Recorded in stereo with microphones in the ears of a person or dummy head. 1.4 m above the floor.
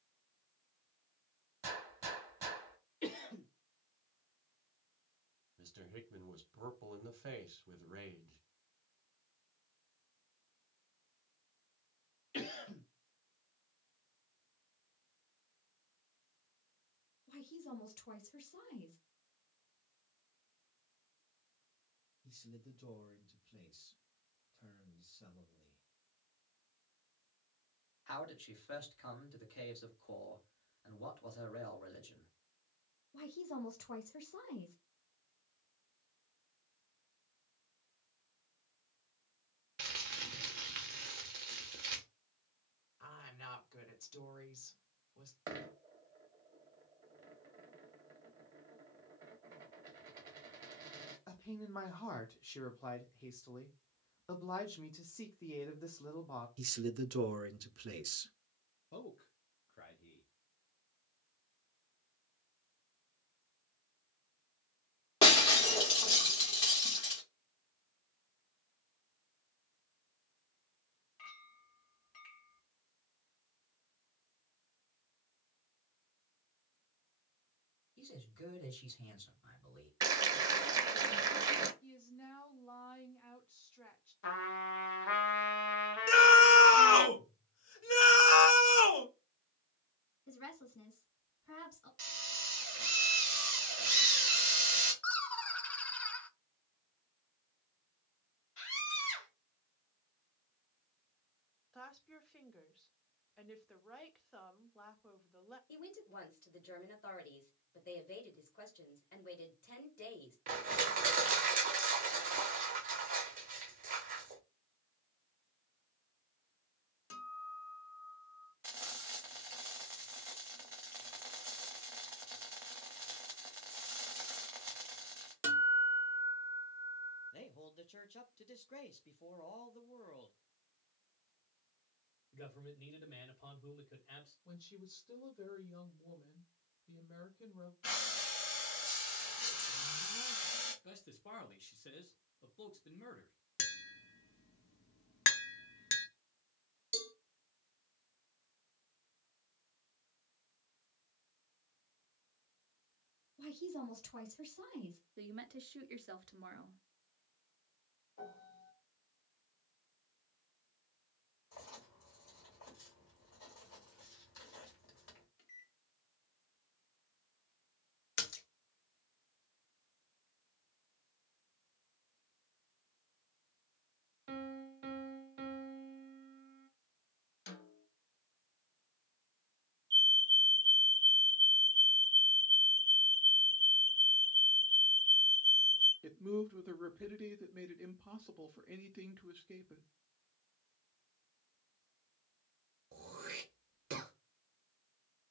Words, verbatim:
Mister Hickman was purple in the face with rage. Why, he's almost twice her size. He slid the door into place, turned sullenly. How did she first come to the caves of Kor, and what was her real religion? Why, he's almost twice her size. I'm not good at stories. Was... A pain in my heart, she replied hastily. Oblige me to seek the aid of this little bottle. He slid the door into place. Oak, cried he. He's as good as she's handsome, I believe. He is now lying outstretched. No! No! His restlessness, perhaps... Oh. Clasp your fingers, and if the right thumb lap over the left... He went at once to the German authorities, but they evaded his questions and waited ten days. They hold the church up to disgrace before all the world. The government needed a man upon whom it could abs... When she was still a very young woman, the American Rev... Festus Farley, she says. A bloke's been murdered. Why, he's almost twice her size. So you meant to shoot yourself tomorrow. It moved with a rapidity that made it impossible for anything to escape it.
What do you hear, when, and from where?
1.6 s a gunshot: 15° right (ahead or behind), 1.1 m
3.0 s a cough: 40° left (ahead or behind), 1.1 m
5.6 s a man speaking: 70° right (ahead or behind), 0.7 m
12.3 s a cough: 40° left (ahead or behind), 1.2 m
17.3 s a woman speaking: 50° left (ahead or behind), 0.8 m
22.2 s a man speaking: 30° left (ahead or behind), 1.1 m
28.1 s a man speaking: 70° left (ahead or behind), 1.5 m
33.1 s a woman speaking: 70° left (ahead or behind), 0.5 m
39.8 s crumpling: 40° right (ahead or behind), 0.7 m
43.0 s a woman speaking: 80° left, 1.5 m
45.5 s a dropped coin: 25° right (ahead or behind), 0.9 m
51.3 s a man speaking: 15° left (ahead or behind), 0.5 m
56.6 s a man speaking: 75° right (ahead or behind), 0.5 m
58.9 s a man speaking: 45° left (ahead or behind), 0.5 m
65.2 s breaking glass: 20° left (ahead or behind), 0.9 m
71.2 s a clink: 40° left (ahead or behind), 1.1 m
78.0 s a man speaking: 85° left, 1.8 m
80.0 s a clap: 25° right (ahead or behind), 0.6 m
81.8 s a woman speaking: 10° left (ahead or behind), 0.6 m
84.2 s a trumpet: 75° left (ahead or behind), 1.0 m
86.1 s a scream: 80° left, 0.8 m
90.3 s a woman speaking: 85° left, 2 m
92.0 s a drill: 45° right (ahead or behind), 0.9 m
95.0 s laughter: 10° left (ahead or behind), 0.5 m
98.6 s a scream: 85° left, 1.9 m
101.7 s a woman speaking: centre (ahead or behind), 0.6 m
105.7 s a woman speaking: 45° left (ahead or behind), 1.5 m
110.5 s crushing: 40° right (ahead or behind), 0.6 m
117.1 s a guitar: 75° left (ahead or behind), 0.7 m
118.6 s frying: 10° right (ahead or behind), 0.7 m
125.4 s a guitar: 15° right (ahead or behind), 0.5 m
127.3 s a man speaking: 30° left (ahead or behind), 0.5 m
132.3 s a man speaking: 80° left, 1.6 m
134.4 s a woman speaking: 20° left (ahead or behind), 0.8 m
137.8 s breathing: 50° left (ahead or behind), 1.0 m
140.8 s a man speaking: 50° left (ahead or behind), 0.7 m
143.6 s tapping: 70° left (ahead or behind), 0.7 m
146.9 s a cowbell: 10° right (ahead or behind), 0.9 m
153.4 s a woman speaking: 80° left, 1.7 m
155.2 s a woman speaking: 50° right (ahead or behind), 0.5 m
158.2 s a piano: 70° left (ahead or behind), 1.4 m
161.5 s writing: 65° left (ahead or behind), 2 m
165.4 s a microwave: 75° left (ahead or behind), 1.0 m
168.2 s a splash: 60° left (ahead or behind), 0.6 m
174.3 s a piano: 55° right (ahead or behind), 0.6 m
177.5 s a snare drum: 65° left (ahead or behind), 1.4 m
179.9 s a fire alarm: 20° right (ahead or behind), 1.1 m
186.0 s a man speaking: 5° right (ahead or behind), 0.5 m
192.9 s throat clearing: 45° right (ahead or behind), 0.7 m